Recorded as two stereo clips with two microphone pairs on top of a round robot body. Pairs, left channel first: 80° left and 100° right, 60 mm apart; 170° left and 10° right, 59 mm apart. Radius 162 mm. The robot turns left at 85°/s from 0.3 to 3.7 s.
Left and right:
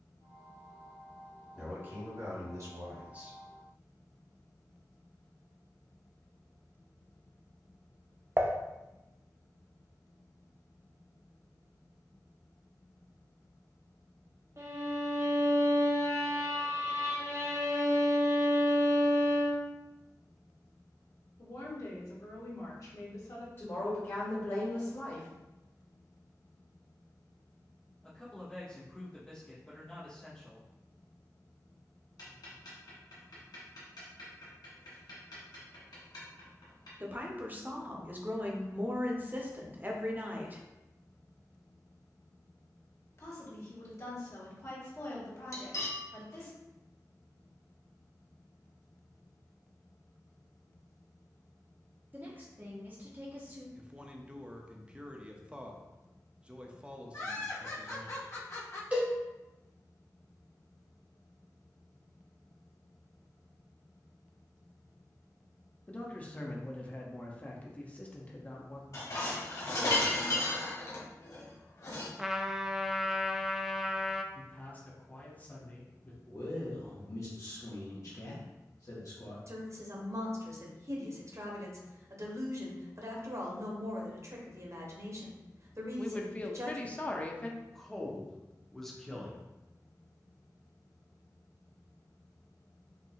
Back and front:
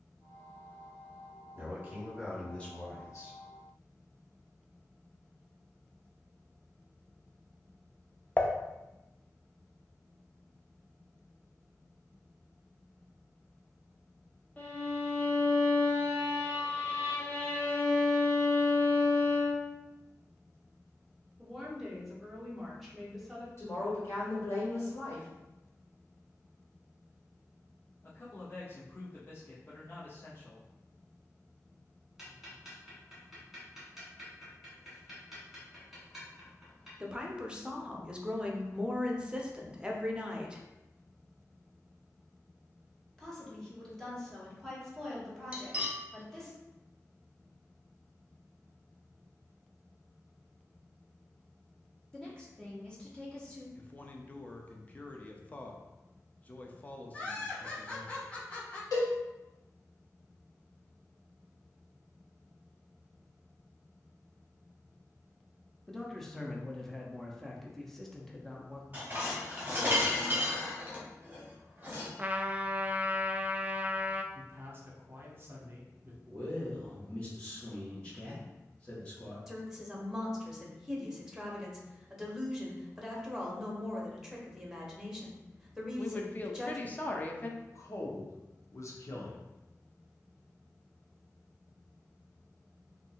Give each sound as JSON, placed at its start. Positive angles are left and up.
{"t": 1.6, "sound": "a man speaking", "azimuth_deg": -25, "distance_m": 2.0}
{"t": 8.4, "sound": "dishes clattering", "azimuth_deg": -115, "distance_m": 0.7}
{"t": 14.6, "sound": "a violin", "azimuth_deg": -120, "distance_m": 1.4}
{"t": 21.4, "sound": "a woman speaking", "azimuth_deg": 70, "distance_m": 1.7}
{"t": 23.6, "sound": "a woman speaking", "azimuth_deg": 120, "distance_m": 1.9}
{"t": 28.0, "sound": "a man speaking", "azimuth_deg": 145, "distance_m": 1.6}
{"t": 32.2, "sound": "ticking", "azimuth_deg": 75, "distance_m": 1.5}
{"t": 37.0, "sound": "a woman speaking", "azimuth_deg": -55, "distance_m": 1.0}
{"t": 43.2, "sound": "a woman speaking", "azimuth_deg": 80, "distance_m": 1.9}
{"t": 45.5, "sound": "cutlery clinking", "azimuth_deg": 50, "distance_m": 1.1}
{"t": 52.1, "sound": "a woman speaking", "azimuth_deg": -105, "distance_m": 1.4}
{"t": 53.8, "sound": "a man speaking", "azimuth_deg": -140, "distance_m": 0.9}
{"t": 57.1, "sound": "laughter", "azimuth_deg": 95, "distance_m": 2.0}
{"t": 58.9, "sound": "a cowbell", "azimuth_deg": -165, "distance_m": 1.2}
{"t": 65.9, "sound": "a man speaking", "azimuth_deg": 65, "distance_m": 1.0}
{"t": 68.9, "sound": "dishes clattering", "azimuth_deg": 50, "distance_m": 1.6}
{"t": 72.2, "sound": "a trumpet", "azimuth_deg": -20, "distance_m": 0.6}
{"t": 74.3, "sound": "a man speaking", "azimuth_deg": 20, "distance_m": 1.2}
{"t": 76.3, "sound": "a man speaking", "azimuth_deg": 100, "distance_m": 2.0}
{"t": 79.5, "sound": "a woman speaking", "azimuth_deg": -80, "distance_m": 1.4}
{"t": 86.0, "sound": "a woman speaking", "azimuth_deg": 115, "distance_m": 0.8}
{"t": 87.6, "sound": "a woman speaking", "azimuth_deg": 165, "distance_m": 1.3}